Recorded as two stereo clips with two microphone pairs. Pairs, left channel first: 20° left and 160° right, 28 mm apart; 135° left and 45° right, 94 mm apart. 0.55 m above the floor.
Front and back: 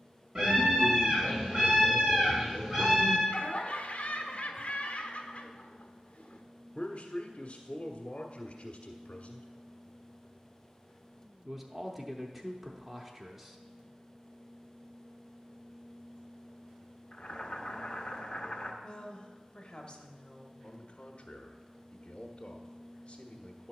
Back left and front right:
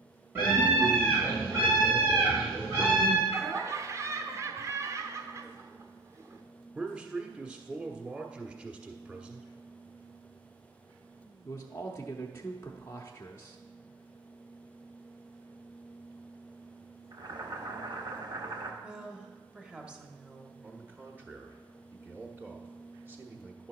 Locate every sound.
0.3 s a scream: 110° right, 4.5 m; by 3.1 s 95° right, 5 m
3.2 s laughter: straight ahead, 1.1 m
6.8 s a man speaking: 25° left, 1.4 m
11.4 s a man speaking: 150° left, 0.7 m
17.1 s boiling: 30° right, 1.1 m
18.8 s a woman speaking: 25° left, 1.1 m
20.6 s a man speaking: 10° left, 1.0 m